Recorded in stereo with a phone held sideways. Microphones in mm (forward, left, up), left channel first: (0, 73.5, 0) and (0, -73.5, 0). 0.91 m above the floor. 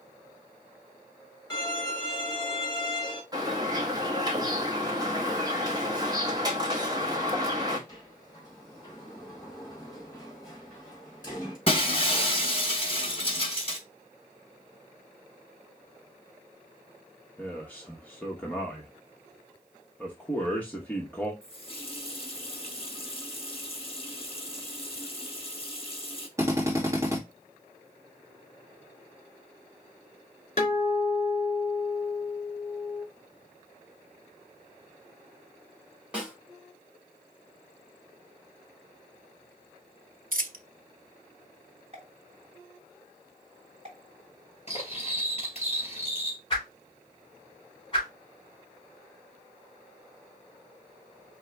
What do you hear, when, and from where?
1.5 s a violin: 25° left (ahead or behind), 2.0 m
3.3 s a bird: 25° right (ahead or behind), 1.4 m
7.9 s a sliding door: 25° left (ahead or behind), 2 m
11.7 s breaking glass: 40° left (ahead or behind), 1.8 m
17.4 s a man speaking: 10° left (ahead or behind), 1.1 m
21.4 s a running tap: 40° left (ahead or behind), 1.1 m
26.4 s a drill: 20° right (ahead or behind), 1.9 m
30.6 s a guitar: 45° left (ahead or behind), 1.6 m
36.1 s a snare drum: 10° right (ahead or behind), 3 m
40.3 s a dropped coin: 65° right (ahead or behind), 0.7 m
41.9 s a pop: 40° right (ahead or behind), 2.5 m
44.7 s cutlery clinking: 40° left (ahead or behind), 2.5 m
46.5 s a whoosh: 30° left (ahead or behind), 3.5 m